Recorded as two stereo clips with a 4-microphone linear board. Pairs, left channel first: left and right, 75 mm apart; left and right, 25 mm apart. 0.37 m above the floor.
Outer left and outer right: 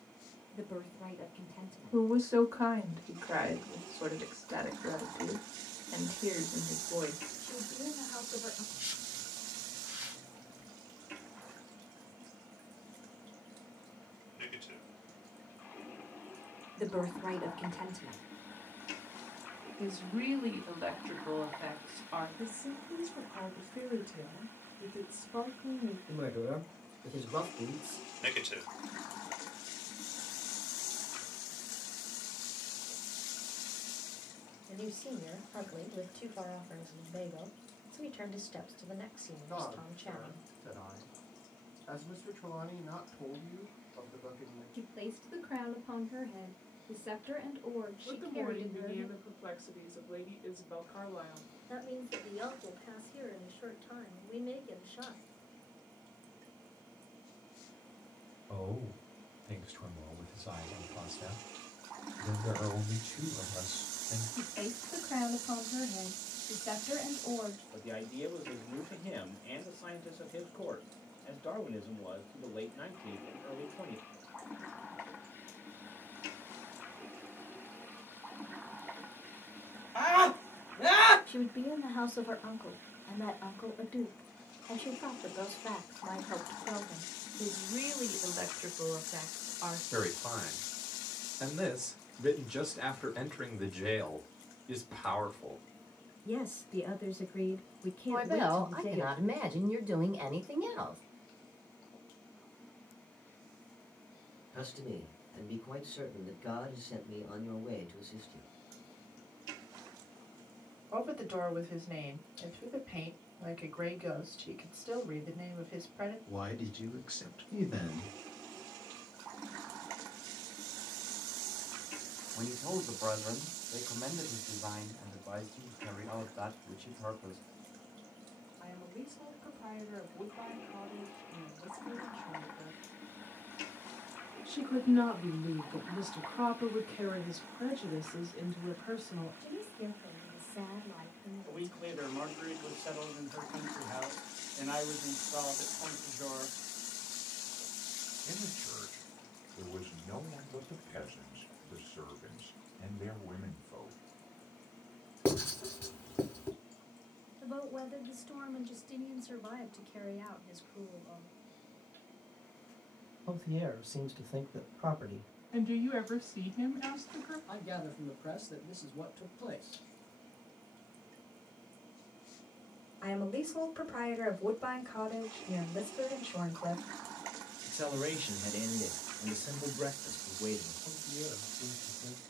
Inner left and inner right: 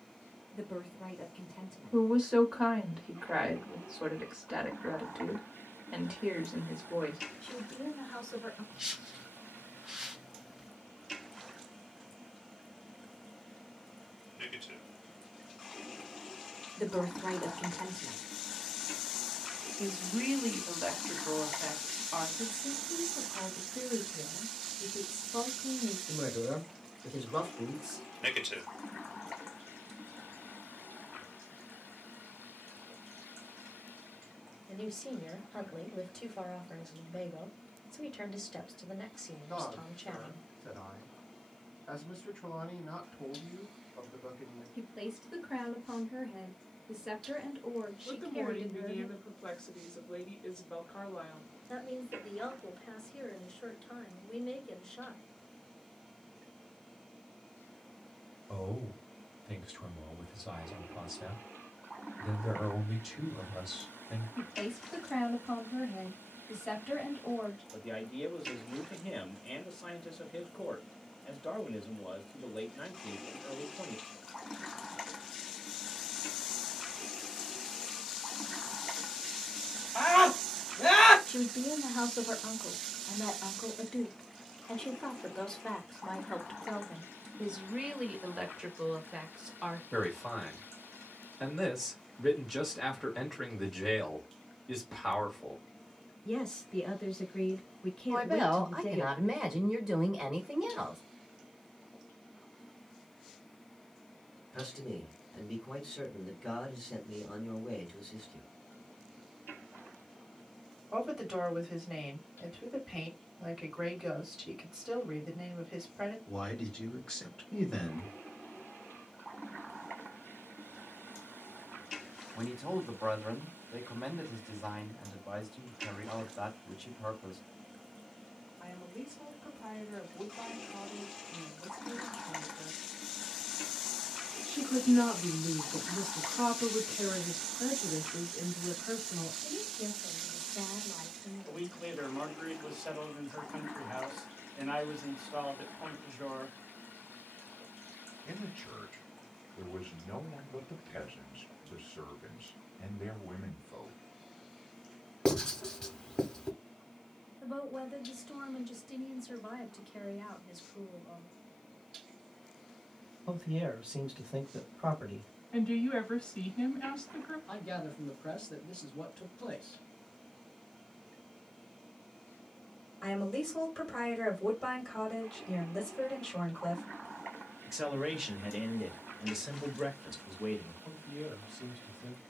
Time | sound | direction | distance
0.5 | a woman speaking | 20° left (ahead or behind) | 1.6 m
1.9 | a woman speaking | 35° right (ahead or behind) | 1.3 m
7.4 | a woman speaking | 40° left (ahead or behind) | 1.7 m
8.7 | a whoosh | 20° right (ahead or behind) | 0.9 m
14.4 | a man speaking | 5° left (ahead or behind) | 1.7 m
16.8 | a woman speaking | centre (ahead or behind) | 1.0 m
19.8 | a woman speaking | 20° right (ahead or behind) | 1.2 m
22.4 | a woman speaking | 15° right (ahead or behind) | 1.2 m
26.1 | a woman speaking | 20° right (ahead or behind) | 1.3 m
28.2 | a man speaking | 5° right (ahead or behind) | 0.9 m
34.7 | a woman speaking | 15° left (ahead or behind) | 1.3 m
39.5 | a man speaking | 25° left (ahead or behind) | 1.4 m
44.8 | a woman speaking | 15° right (ahead or behind) | 1.1 m
48.0 | a woman speaking | 25° left (ahead or behind) | 0.8 m
51.7 | a woman speaking | 20° left (ahead or behind) | 1.0 m
58.5 | a man speaking | 10° right (ahead or behind) | 2 m
64.4 | a woman speaking | centre (ahead or behind) | 1.9 m
67.7 | a man speaking | 20° left (ahead or behind) | 1.6 m
80.0 | a scream | 10° left (ahead or behind) | 1.3 m
81.3 | a woman speaking | 25° left (ahead or behind) | 0.8 m
87.4 | a woman speaking | 35° right (ahead or behind) | 0.9 m
89.9 | a man speaking | 5° right (ahead or behind) | 1.4 m
96.2 | a woman speaking | 25° left (ahead or behind) | 1.3 m
98.1 | a woman speaking | 20° right (ahead or behind) | 0.9 m
104.5 | a man speaking | 20° left (ahead or behind) | 1.5 m
110.9 | a woman speaking | 15° right (ahead or behind) | 1.9 m
116.3 | a man speaking | 15° left (ahead or behind) | 1.1 m
122.3 | a man speaking | 10° right (ahead or behind) | 1.5 m
128.6 | a woman speaking | 15° right (ahead or behind) | 1.8 m
134.4 | a woman speaking | centre (ahead or behind) | 2 m
139.4 | a woman speaking | 15° right (ahead or behind) | 1.7 m
141.5 | a man speaking | 15° right (ahead or behind) | 1.9 m
148.2 | a man speaking | 30° left (ahead or behind) | 1.8 m
155.2 | writing | 30° left (ahead or behind) | 0.6 m
157.4 | a woman speaking | centre (ahead or behind) | 1.0 m
163.3 | a man speaking | 45° right (ahead or behind) | 1.3 m
165.5 | a woman speaking | 35° left (ahead or behind) | 1.0 m
167.5 | a man speaking | 35° left (ahead or behind) | 1.5 m
173.0 | a woman speaking | 15° left (ahead or behind) | 1.8 m
177.7 | a man speaking | 20° right (ahead or behind) | 1.1 m
180.8 | a man speaking | centre (ahead or behind) | 1.9 m